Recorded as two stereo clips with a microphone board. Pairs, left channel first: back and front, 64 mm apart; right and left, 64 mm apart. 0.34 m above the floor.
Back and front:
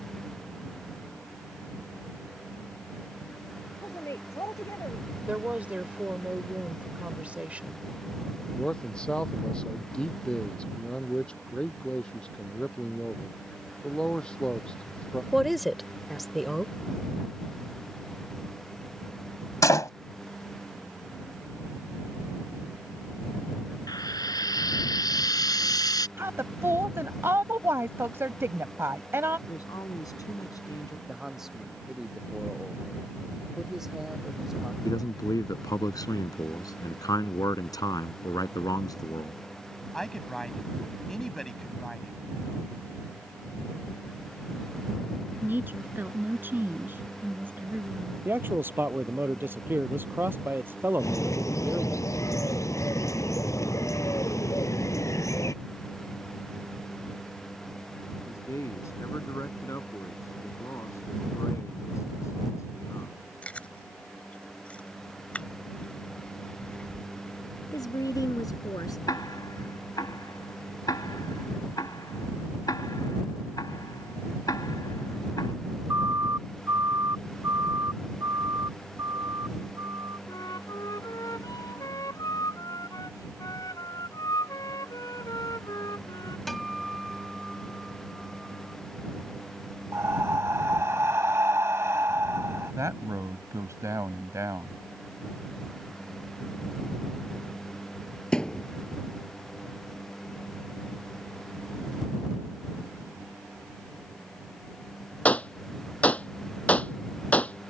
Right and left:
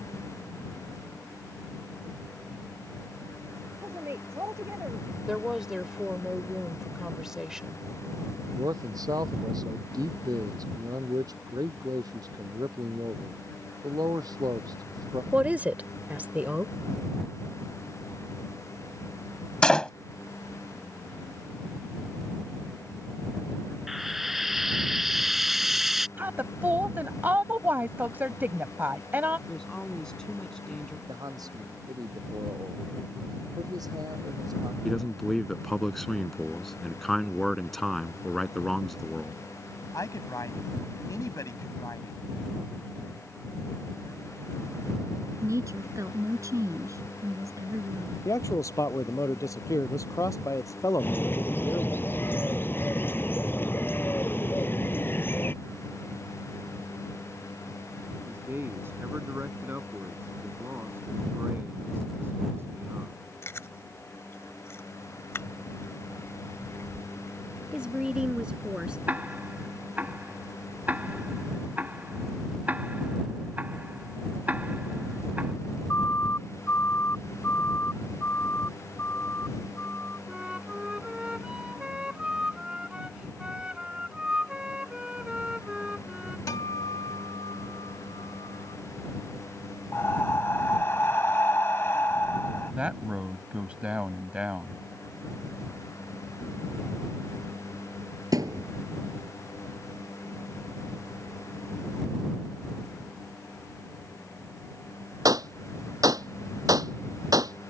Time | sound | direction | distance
3.8 | a woman speaking | 135° left | ?
5.2 | a woman speaking | 25° left | ?
8.6 | a man speaking | 105° left | ?
15.3 | a woman speaking | 95° left | ?
19.6 | a door slam | 165° right | ?
23.9 | frying | 175° left | ?
26.2 | a woman speaking | 40° left | ?
29.5 | a woman speaking | 170° right | ?
31.1 | a man speaking | 85° left | ?
34.9 | a man speaking | 175° right | ?
39.9 | a man speaking | 95° right | ?
45.4 | a woman speaking | 60° left | ?
48.2 | a man speaking | 55° right | ?
51.0 | a bird | 145° right | ?
58.3 | a man speaking | 140° left | ?
63.4 | chewing | 115° right | ?
67.7 | a woman speaking | 165° left | ?
69.1 | ticking | 155° left | ?
75.9 | a siren | 40° right | ?
80.3 | a flute | 165° left | ?
86.5 | a guitar | 95° right | ?
89.9 | breathing | 40° right | ?
92.8 | a man speaking | 25° left | ?
98.3 | a thud | 105° left | ?
105.2 | a gunshot | 110° left | ?